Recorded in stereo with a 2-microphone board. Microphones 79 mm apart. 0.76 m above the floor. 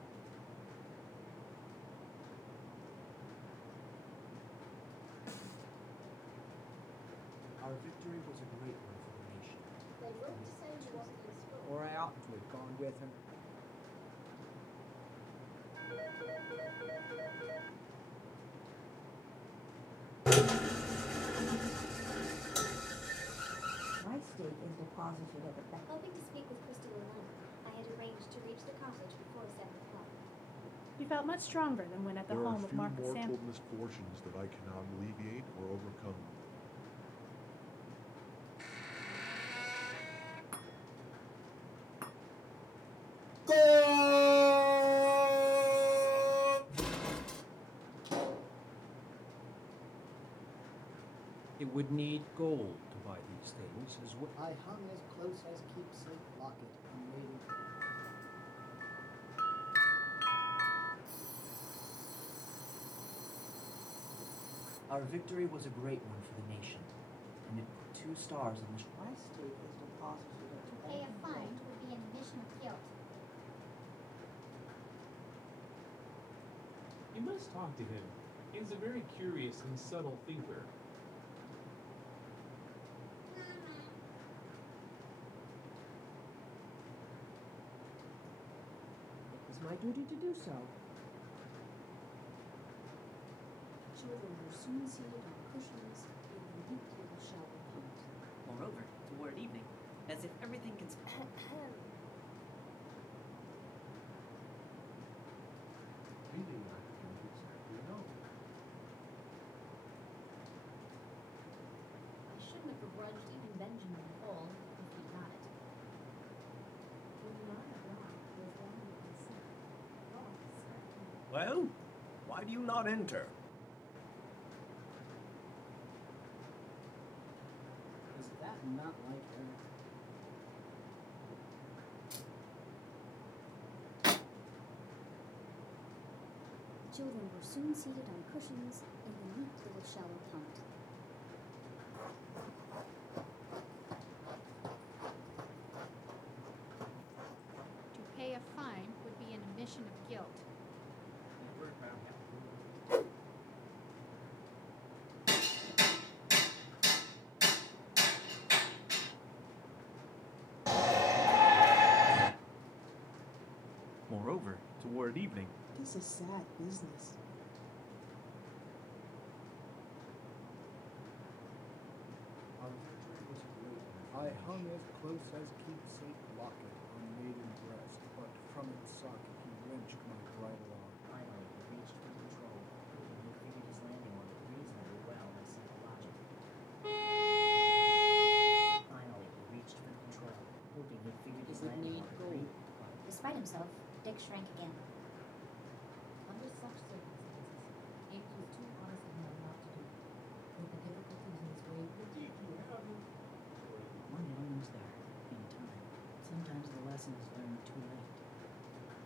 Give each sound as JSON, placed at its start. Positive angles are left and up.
{"t": 5.3, "sound": "a snare drum", "side_deg": 35, "distance_m": 0.9}
{"t": 7.6, "sound": "a man speaking", "side_deg": -20, "distance_m": 2.0}
{"t": 10.0, "sound": "a woman speaking", "side_deg": -75, "distance_m": 4.5}
{"t": 11.7, "sound": "a woman speaking", "side_deg": -35, "distance_m": 0.9}
{"t": 15.8, "sound": "a phone ringing", "side_deg": -80, "distance_m": 5.0}
{"t": 20.3, "sound": "a drill", "side_deg": 0, "distance_m": 1.7}
{"t": 24.0, "sound": "a woman speaking", "side_deg": -35, "distance_m": 1.5}
{"t": 25.9, "sound": "a woman speaking", "side_deg": -80, "distance_m": 2.5}
{"t": 31.0, "sound": "a woman speaking", "side_deg": 20, "distance_m": 0.9}
{"t": 32.3, "sound": "a man speaking", "side_deg": -10, "distance_m": 0.6}
{"t": 38.6, "sound": "a squeak", "side_deg": -5, "distance_m": 1.4}
{"t": 40.5, "sound": "a chime", "side_deg": -55, "distance_m": 3.0}
{"t": 43.5, "sound": "a shout", "side_deg": -60, "distance_m": 2.5}
{"t": 46.7, "sound": "an explosion", "side_deg": 10, "distance_m": 1.1}
{"t": 48.0, "sound": "a pop", "side_deg": -65, "distance_m": 2.5}
{"t": 51.6, "sound": "a man speaking", "side_deg": -25, "distance_m": 0.9}
{"t": 54.4, "sound": "a man speaking", "side_deg": -60, "distance_m": 1.8}
{"t": 57.5, "sound": "a bell", "side_deg": 40, "distance_m": 1.2}
{"t": 61.0, "sound": "an alarm clock", "side_deg": -75, "distance_m": 3.0}
{"t": 64.9, "sound": "a man speaking", "side_deg": -20, "distance_m": 2.0}
{"t": 68.9, "sound": "a woman speaking", "side_deg": -65, "distance_m": 3.5}
{"t": 70.7, "sound": "a woman speaking", "side_deg": -80, "distance_m": 4.0}
{"t": 77.1, "sound": "a man speaking", "side_deg": -35, "distance_m": 2.5}
{"t": 83.3, "sound": "a child speaking", "side_deg": -80, "distance_m": 4.5}
{"t": 89.3, "sound": "a woman speaking", "side_deg": -35, "distance_m": 0.6}
{"t": 93.9, "sound": "a woman speaking", "side_deg": -60, "distance_m": 2.5}
{"t": 98.5, "sound": "a man speaking", "side_deg": 5, "distance_m": 1.3}
{"t": 101.1, "sound": "throat clearing", "side_deg": 45, "distance_m": 0.6}
{"t": 106.3, "sound": "a man speaking", "side_deg": -65, "distance_m": 3.0}
{"t": 112.3, "sound": "a woman speaking", "side_deg": -55, "distance_m": 2.5}
{"t": 117.2, "sound": "a woman speaking", "side_deg": -55, "distance_m": 2.5}
{"t": 121.3, "sound": "a man speaking", "side_deg": 30, "distance_m": 0.8}
{"t": 128.1, "sound": "a man speaking", "side_deg": -70, "distance_m": 3.0}
{"t": 132.1, "sound": "a camera shutter", "side_deg": -85, "distance_m": 4.0}
{"t": 134.0, "sound": "a clap", "side_deg": -65, "distance_m": 1.3}
{"t": 136.8, "sound": "a woman speaking", "side_deg": -55, "distance_m": 1.0}
{"t": 141.9, "sound": "running footsteps", "side_deg": -30, "distance_m": 1.9}
{"t": 147.9, "sound": "a woman speaking", "side_deg": 0, "distance_m": 0.8}
{"t": 151.4, "sound": "a man speaking", "side_deg": -80, "distance_m": 3.5}
{"t": 152.9, "sound": "a whoosh", "side_deg": 30, "distance_m": 0.7}
{"t": 155.3, "sound": "hammering", "side_deg": -55, "distance_m": 4.0}
{"t": 160.7, "sound": "a shout", "side_deg": -45, "distance_m": 2.5}
{"t": 164.1, "sound": "a man speaking", "side_deg": -20, "distance_m": 0.6}
{"t": 165.8, "sound": "a woman speaking", "side_deg": 65, "distance_m": 1.1}
{"t": 172.6, "sound": "a man speaking", "side_deg": -75, "distance_m": 2.5}
{"t": 174.1, "sound": "a man speaking", "side_deg": -35, "distance_m": 0.9}
{"t": 181.1, "sound": "a man speaking", "side_deg": -80, "distance_m": 3.5}
{"t": 186.8, "sound": "a violin", "side_deg": -25, "distance_m": 0.9}
{"t": 188.9, "sound": "a man speaking", "side_deg": -45, "distance_m": 2.0}
{"t": 191.5, "sound": "a man speaking", "side_deg": -60, "distance_m": 0.9}
{"t": 193.1, "sound": "a woman speaking", "side_deg": -55, "distance_m": 2.0}
{"t": 196.3, "sound": "a woman speaking", "side_deg": -80, "distance_m": 3.0}
{"t": 202.0, "sound": "a man speaking", "side_deg": -70, "distance_m": 3.0}
{"t": 204.1, "sound": "a man speaking", "side_deg": 10, "distance_m": 0.8}